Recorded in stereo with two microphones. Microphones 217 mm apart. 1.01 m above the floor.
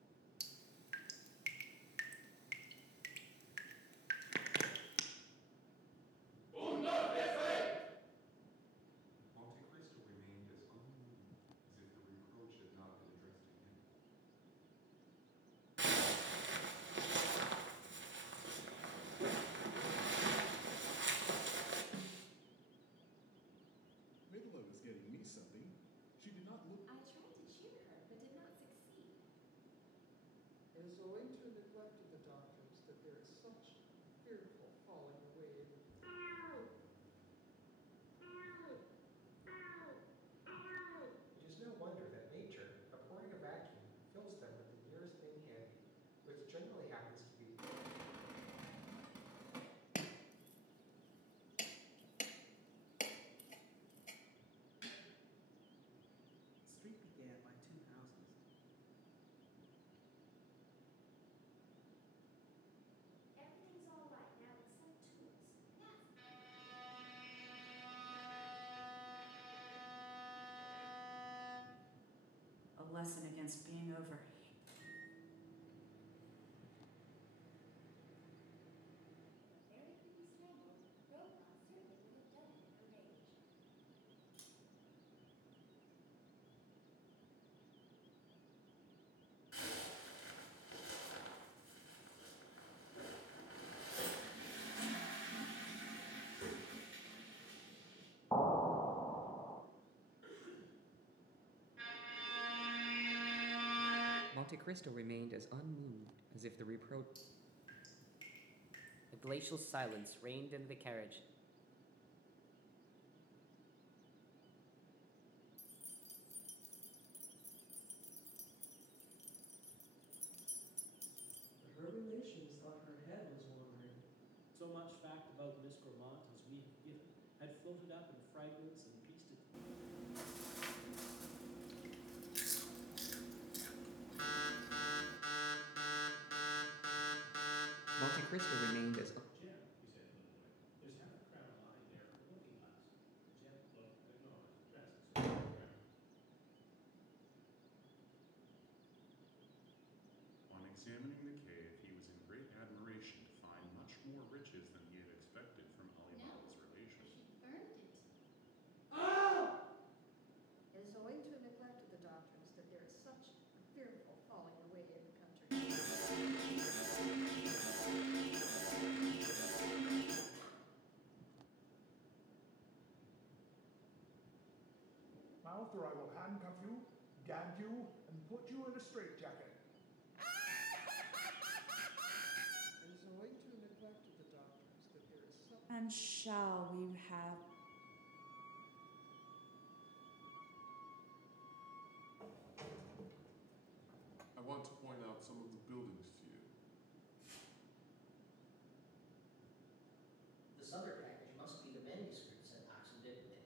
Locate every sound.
0.4 s dripping: 50° right (ahead or behind), 0.8 m
6.5 s a shout: centre (ahead or behind), 0.8 m
9.3 s a man speaking: 80° right, 6 m
15.8 s a zipper: 60° right (ahead or behind), 0.9 m
21.9 s a snare drum: 60° right (ahead or behind), 1.2 m
24.3 s a man speaking: 55° left (ahead or behind), 1.4 m
26.9 s a woman speaking: 70° right (ahead or behind), 2.5 m
30.7 s a woman speaking: 60° right (ahead or behind), 3 m
35.9 s a cat meowing: 60° left (ahead or behind), 2 m
41.4 s a man speaking: 85° right, 5 m
47.6 s a rattle: 15° right (ahead or behind), 1.6 m
50.0 s chopping: 35° left (ahead or behind), 0.9 m
54.8 s a snare drum: 60° left (ahead or behind), 6 m
56.7 s a man speaking: 65° right (ahead or behind), 1.9 m
63.4 s a woman speaking: 35° left (ahead or behind), 5.5 m
66.2 s a violin: centre (ahead or behind), 1.6 m
72.8 s a woman speaking: 75° right (ahead or behind), 2.5 m
74.6 s a microwave: 50° left (ahead or behind), 3 m
79.4 s a woman speaking: 40° right (ahead or behind), 3.5 m
84.3 s scissors: 70° right (ahead or behind), 3 m
89.5 s a zipper: 85° left, 1.9 m
93.9 s a toilet flushing: 60° right (ahead or behind), 3.5 m
98.3 s an explosion: 15° left (ahead or behind), 1.2 m
100.2 s a cough: 55° left (ahead or behind), 6 m
101.8 s a violin: 65° right (ahead or behind), 1.8 m
104.3 s a man speaking: 50° right (ahead or behind), 0.6 m
107.2 s dripping: 20° left (ahead or behind), 2.5 m
109.1 s a man speaking: 10° right (ahead or behind), 0.6 m
115.6 s keys jangling: 30° left (ahead or behind), 0.8 m
121.6 s a woman speaking: 35° left (ahead or behind), 6 m
124.5 s a man speaking: 60° right (ahead or behind), 2.5 m
129.5 s chewing: centre (ahead or behind), 0.6 m
134.2 s an alarm: 70° right (ahead or behind), 1.5 m
138.0 s a man speaking: 50° left (ahead or behind), 0.9 m
139.3 s a man speaking: 30° left (ahead or behind), 6 m
145.2 s a door slam: 30° right (ahead or behind), 1.6 m
150.5 s a man speaking: 70° left (ahead or behind), 1.6 m
156.1 s a woman speaking: 40° left (ahead or behind), 3 m
158.9 s a scream: 60° left (ahead or behind), 3 m
160.7 s a woman speaking: 80° right, 2 m
165.5 s an alarm: 65° right (ahead or behind), 1.4 m
170.3 s a drawer: 35° left (ahead or behind), 4.5 m
175.4 s a woman speaking: 15° right (ahead or behind), 1.2 m
180.2 s laughter: 45° right (ahead or behind), 0.8 m
182.8 s a woman speaking: 50° right (ahead or behind), 1.2 m
185.7 s a woman speaking: 40° right (ahead or behind), 0.8 m
187.5 s a flute: 80° right, 4.5 m
192.2 s a sliding door: 10° right (ahead or behind), 0.8 m
194.4 s a man speaking: 45° right (ahead or behind), 1.4 m
197.2 s a whoosh: 55° right (ahead or behind), 5 m
200.6 s a man speaking: 30° left (ahead or behind), 6.5 m